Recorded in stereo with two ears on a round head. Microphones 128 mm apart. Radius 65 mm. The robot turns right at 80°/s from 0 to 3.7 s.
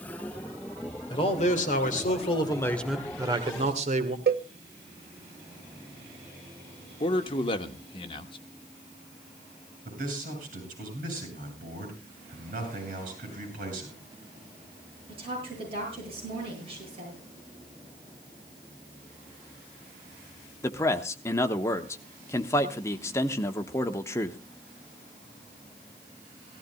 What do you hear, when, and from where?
1.1 s a man speaking: 35° left, 2 m; by 4.2 s 115° right, 2 m
4.3 s a cowbell: 75° right (ahead or behind), 0.6 m
7.0 s a man speaking: 35° left (ahead or behind), 1.2 m
9.8 s a man speaking: 60° right (ahead or behind), 8.5 m
15.1 s a woman speaking: 40° right (ahead or behind), 10 m
20.6 s a man speaking: 20° left (ahead or behind), 0.9 m